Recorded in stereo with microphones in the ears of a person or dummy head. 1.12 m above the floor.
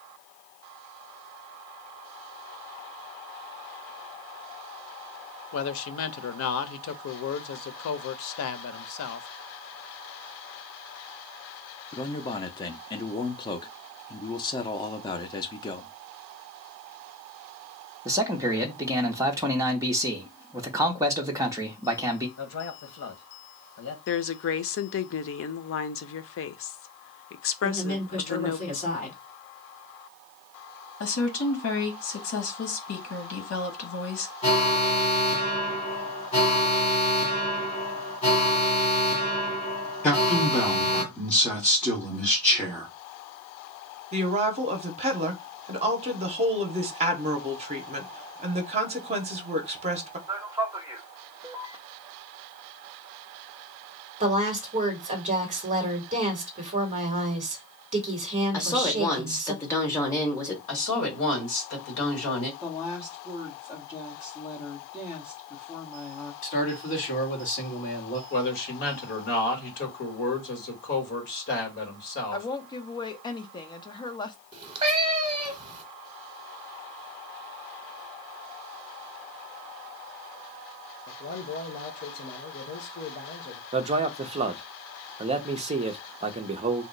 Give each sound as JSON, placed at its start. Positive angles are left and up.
{"t": 5.5, "sound": "a man speaking", "side_deg": 80, "distance_m": 0.6}
{"t": 11.9, "sound": "a man speaking", "side_deg": 20, "distance_m": 0.6}
{"t": 18.1, "sound": "a man speaking", "side_deg": -15, "distance_m": 0.7}
{"t": 22.4, "sound": "a man speaking", "side_deg": 70, "distance_m": 1.2}
{"t": 24.1, "sound": "a woman speaking", "side_deg": 65, "distance_m": 0.5}
{"t": 27.6, "sound": "a woman speaking", "side_deg": 45, "distance_m": 1.9}
{"t": 31.0, "sound": "a woman speaking", "side_deg": 75, "distance_m": 1.3}
{"t": 34.4, "sound": "an alarm", "side_deg": 35, "distance_m": 1.2}
{"t": 40.0, "sound": "a man speaking", "side_deg": 10, "distance_m": 1.3}
{"t": 44.1, "sound": "a woman speaking", "side_deg": -30, "distance_m": 0.7}
{"t": 50.3, "sound": "a man speaking", "side_deg": -15, "distance_m": 0.6}
{"t": 54.2, "sound": "a woman speaking", "side_deg": -35, "distance_m": 1.0}
{"t": 58.5, "sound": "a woman speaking", "side_deg": 15, "distance_m": 1.4}
{"t": 60.7, "sound": "a woman speaking", "side_deg": 60, "distance_m": 1.8}
{"t": 62.6, "sound": "a woman speaking", "side_deg": 20, "distance_m": 1.1}
{"t": 66.4, "sound": "a man speaking", "side_deg": 45, "distance_m": 1.5}
{"t": 68.3, "sound": "a man speaking", "side_deg": 55, "distance_m": 1.7}
{"t": 72.3, "sound": "a woman speaking", "side_deg": 25, "distance_m": 0.7}
{"t": 74.5, "sound": "a cat meowing", "side_deg": -30, "distance_m": 0.6}
{"t": 81.1, "sound": "a man speaking", "side_deg": 45, "distance_m": 0.8}
{"t": 83.7, "sound": "a man speaking", "side_deg": -30, "distance_m": 0.6}